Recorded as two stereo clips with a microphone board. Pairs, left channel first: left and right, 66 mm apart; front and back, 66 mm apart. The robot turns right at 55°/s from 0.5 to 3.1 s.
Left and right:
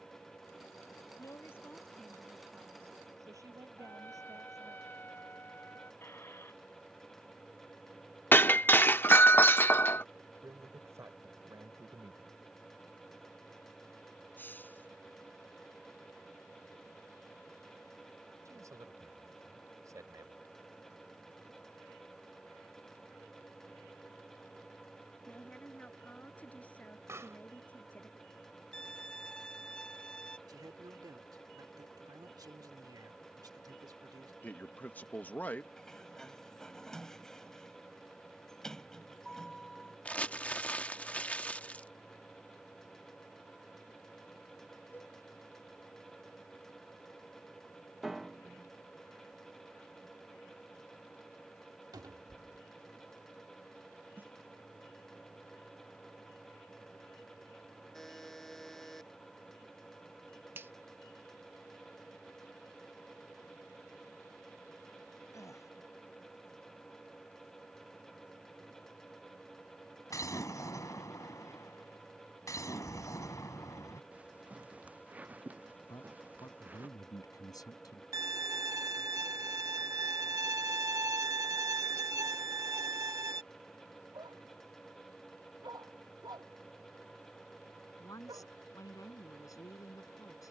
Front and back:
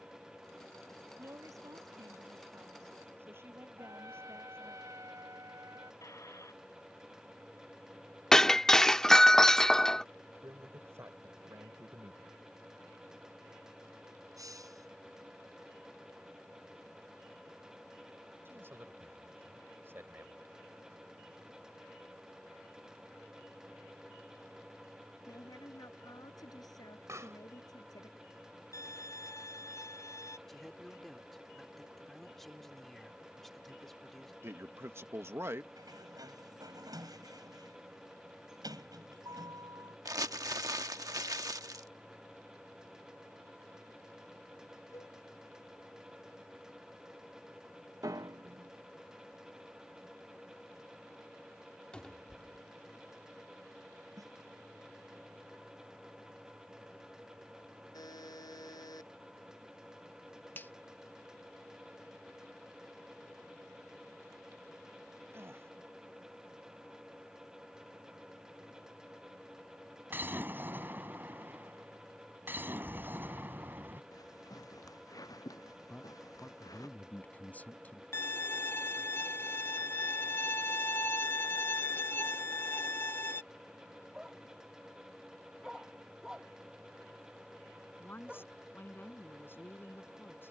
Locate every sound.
1.2 s a woman speaking: 125° left; by 4.8 s 125° right
3.8 s a trumpet: 150° left
6.0 s a squeak: 35° left
8.3 s breaking glass: 70° left
10.2 s a man speaking: 135° right
14.4 s a hiss: 150° left
18.4 s a man speaking: 125° right
25.3 s a woman speaking: 20° left
27.1 s a pop: 140° right
28.7 s a violin: 10° left
30.5 s a man speaking: 90° right
34.4 s a man speaking: 145° left
35.8 s a sliding door: 170° left
40.0 s crumpling: 155° left
44.9 s a cowbell: 25° left
48.0 s a piano: 175° right
51.9 s a cupboard door: 75° right
54.2 s a snare drum: 155° right
57.9 s a buzzer: 5° left
60.5 s a finger snap: 50° right
65.3 s a gasp: 130° left
70.1 s an explosion: 120° left
74.1 s footsteps: 20° right; by 76.9 s 25° right
75.9 s a man speaking: 65° left
78.1 s a violin: 55° right
84.1 s a dog barking: 100° right
88.0 s a woman speaking: 55° left